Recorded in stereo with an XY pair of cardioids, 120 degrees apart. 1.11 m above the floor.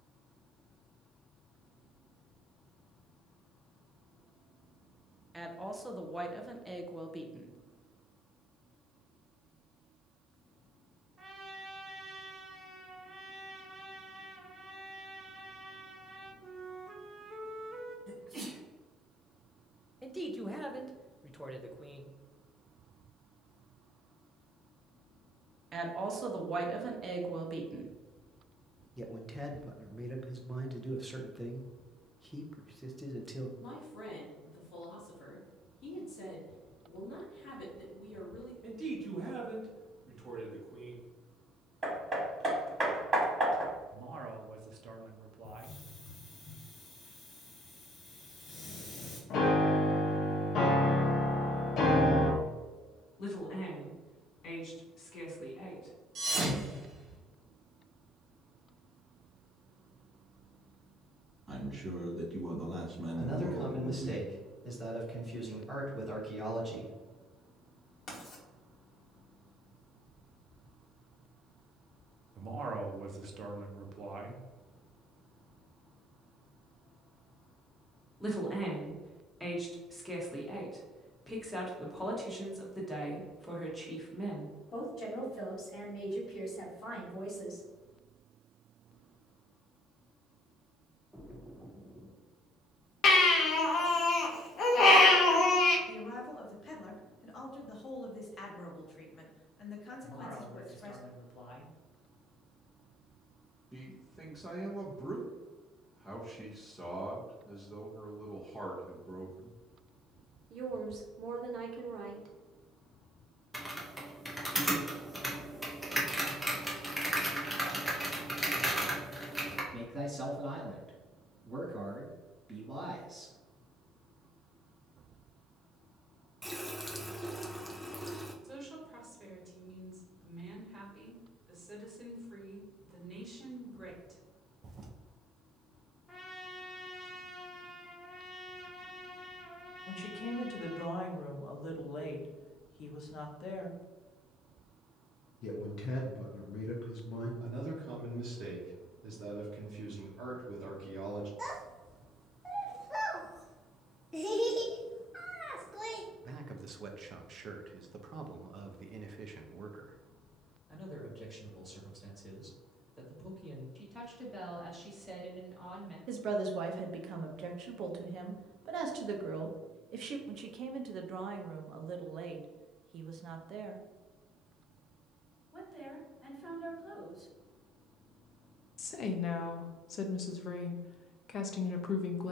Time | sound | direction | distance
5.3 | a woman speaking | straight ahead | 0.5 m
11.2 | a trumpet | 20° right | 1.5 m
16.4 | a flute | 20° right | 0.5 m
18.1 | a sneeze | 20° right | 1.7 m
20.0 | a man speaking | 5° left | 0.5 m
25.7 | a woman speaking | 35° right | 0.7 m
29.0 | a man speaking | straight ahead | 0.6 m
33.6 | a man speaking | 60° left | 1.0 m
38.6 | a man speaking | 30° right | 1.4 m
41.8 | hammering | 25° right | 1.5 m
43.9 | a man speaking | 65° right | 0.7 m
45.4 | a hiss | 55° left | 1.6 m
49.3 | a piano | 60° left | 0.9 m
53.2 | a woman speaking | 65° left | 1.5 m
56.1 | a thud | 40° right | 1.3 m
61.5 | a man speaking | 15° right | 1.8 m
63.2 | a man speaking | 5° right | 1.5 m
68.1 | writing | 60° left | 1.3 m
72.3 | a man speaking | 50° right | 0.8 m
78.2 | a woman speaking | 5° left | 1.1 m
84.7 | a woman speaking | 65° left | 1.3 m
91.1 | a splash | 5° left | 0.7 m
93.0 | a baby crying | 60° left | 0.7 m
95.9 | a woman speaking | 40° left | 1.0 m
100.0 | a man speaking | 55° left | 1.0 m
103.7 | a man speaking | straight ahead | 0.8 m
110.5 | a woman speaking | 55° right | 0.9 m
113.5 | typing on a keyboard | straight ahead | 0.8 m
119.7 | a man speaking | 15° right | 1.8 m
126.4 | a running tap | 5° left | 0.5 m
128.4 | a woman speaking | 15° right | 1.5 m
134.6 | a toilet flushing | 40° right | 0.5 m
136.1 | a trumpet | 20° left | 0.7 m
139.9 | a woman speaking | 60° left | 0.8 m
145.4 | a man speaking | 65° left | 0.6 m
147.4 | a man speaking | 65° right | 0.8 m
151.4 | a child speaking | 10° left | 0.5 m
156.2 | a man speaking | 40° right | 0.6 m
160.7 | a man speaking | 10° right | 1.6 m
163.8 | a woman speaking | 5° left | 1.5 m
166.1 | a woman speaking | 65° right | 0.6 m
170.3 | a woman speaking | 55° right | 0.6 m
175.5 | a woman speaking | 10° right | 1.7 m
178.8 | a woman speaking | 55° left | 0.6 m